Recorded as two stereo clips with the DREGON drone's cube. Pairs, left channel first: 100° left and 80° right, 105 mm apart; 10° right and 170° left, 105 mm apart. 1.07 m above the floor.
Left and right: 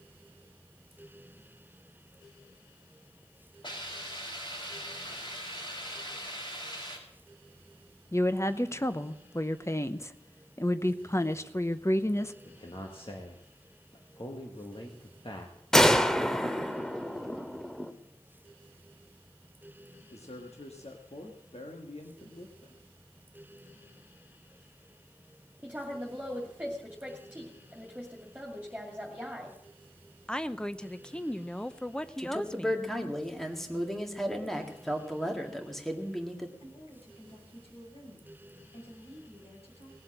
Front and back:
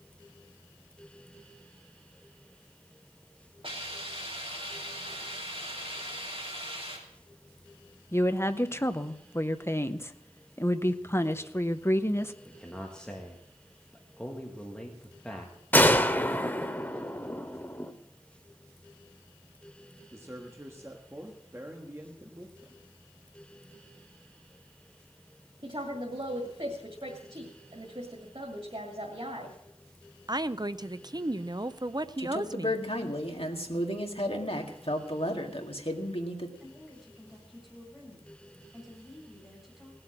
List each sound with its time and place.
3.6 s a hiss: 140° left, 4 m
8.1 s a woman speaking: 45° left, 0.8 m
12.4 s a man speaking: 70° left, 1.6 m
15.7 s a gunshot: 25° left, 0.8 m
20.1 s a man speaking: 105° left, 1.3 m
25.6 s a woman speaking: 155° right, 2.5 m
30.3 s a woman speaking: straight behind, 0.6 m
32.2 s a man speaking: 15° left, 1.9 m
36.6 s a woman speaking: 85° left, 6.5 m